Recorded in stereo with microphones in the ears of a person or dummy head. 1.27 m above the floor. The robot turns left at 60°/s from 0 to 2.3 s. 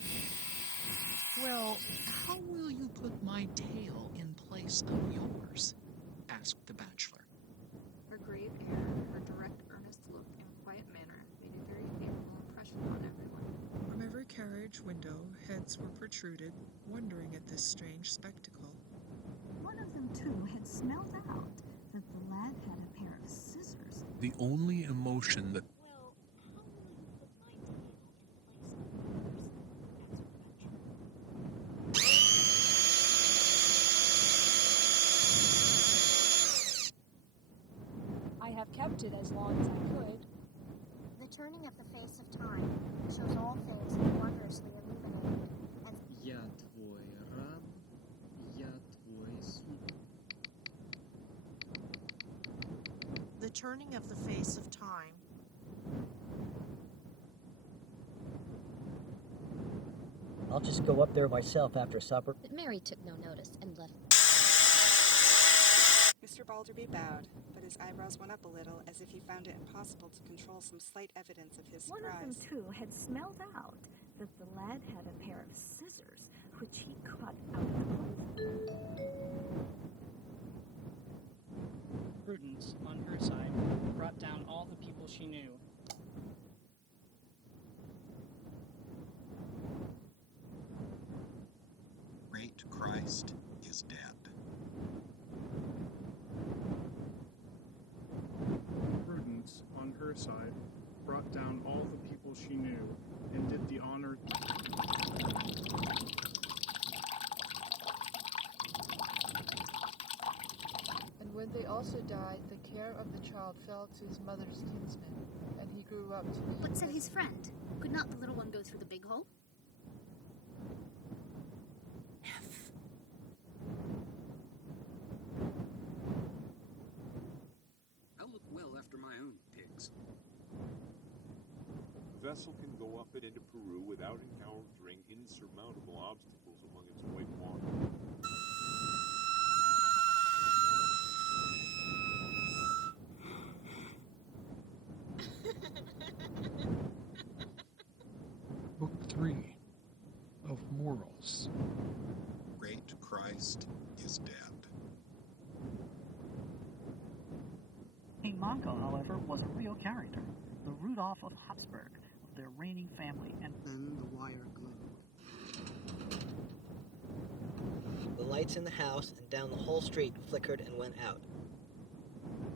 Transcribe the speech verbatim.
Well, how will you put my tail in place of yours? Asked the bachelor. Her grave air, her direct, earnest look, and quiet manner made a very favorable impression on everyone. From every carriage window, heads were protruded, wondering at this strange spectacle. One of them, too, had smelled out that the lad had a pair of scissors. The only emotion that Well, how will you put my tail in place of yours? I have kept it as long as I could. The turning of the face of time shows all things wondrously illuminated. And Я твой раб, я твой слуга. The turning of the face of time. I'll just go up there myself after supper. But Mary took no notice and left. Mister Balderby bowed, but his eyebrows went up a little as if he found it impossible to control some slight evidence of his surprise. One of them, too, had smelled out that the lad had a pair of scissors, which he cut out of the cloth. Prudence, on her side, brought down all the people she knew. Great Christ is dead. Prudence, on her side, brought down all the people she knew, and did the honor... And when they also died, the care of the child fell to his mother's kinsman, and he grew up to be... But said his friend, could not the little one go through the big hole? F. I look well after my own pigs. Vessel can go up it into Peru without encountering insurmountable obstacles among its white waters. Book three of Morals. Great Christ is dead. King Manco, however, was a real character, the Rudolph of Habsburg, of their reigning family, and then the wire gleamed. The lights in the house and down the whole street flickered and went out.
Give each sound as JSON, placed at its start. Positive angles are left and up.
{"t": 1.4, "sound": "a woman speaking", "azimuth_deg": 0}
{"t": 8.1, "sound": "a woman speaking", "side_deg": 85}
{"t": 13.9, "sound": "a woman speaking", "side_deg": -60}
{"t": 19.6, "sound": "a woman speaking", "side_deg": 80}
{"t": 24.2, "sound": "a man speaking", "side_deg": -45}
{"t": 25.8, "sound": "a woman speaking", "side_deg": 30}
{"t": 31.9, "sound": "a blender", "side_deg": -55}
{"t": 38.4, "sound": "a woman speaking", "side_deg": -25}
{"t": 41.2, "sound": "a woman speaking", "side_deg": 15}
{"t": 46.1, "sound": "a man speaking", "side_deg": 60}
{"t": 49.9, "sound": "typing on a keyboard", "side_deg": 35}
{"t": 53.4, "sound": "a woman speaking", "side_deg": -75}
{"t": 60.5, "sound": "a man speaking", "side_deg": -35}
{"t": 62.4, "sound": "a woman speaking", "side_deg": -20}
{"t": 64.1, "sound": "hammering", "side_deg": 55}
{"t": 66.2, "sound": "a woman speaking", "side_deg": -30}
{"t": 71.9, "sound": "a woman speaking", "side_deg": -15}
{"t": 78.4, "sound": "a doorbell", "side_deg": 20}
{"t": 82.3, "sound": "a man speaking", "side_deg": -25}
{"t": 85.9, "sound": "a pop", "side_deg": -55}
{"t": 92.3, "sound": "a man speaking", "side_deg": 85}
{"t": 99.1, "sound": "a man speaking", "side_deg": 80}
{"t": 104.3, "sound": "dripping", "side_deg": 40}
{"t": 111.2, "sound": "a woman speaking", "side_deg": -25}
{"t": 116.6, "sound": "a woman speaking", "side_deg": 75}
{"t": 122.2, "sound": "whispering", "side_deg": -60}
{"t": 128.2, "sound": "a man speaking", "side_deg": 80}
{"t": 132.1, "sound": "a man speaking", "side_deg": -15}
{"t": 138.2, "sound": "a flute", "side_deg": -55}
{"t": 143.1, "sound": "breathing", "side_deg": 35}
{"t": 145.2, "sound": "laughter", "side_deg": -55}
{"t": 148.8, "sound": "a man speaking", "side_deg": -10}
{"t": 152.6, "sound": "a man speaking", "side_deg": 75}
{"t": 158.2, "sound": "a man speaking", "side_deg": -15}
{"t": 163.6, "sound": "a man speaking", "side_deg": 30}
{"t": 165.2, "sound": "a drawer", "side_deg": -35}
{"t": 168.2, "sound": "a man speaking", "side_deg": -35}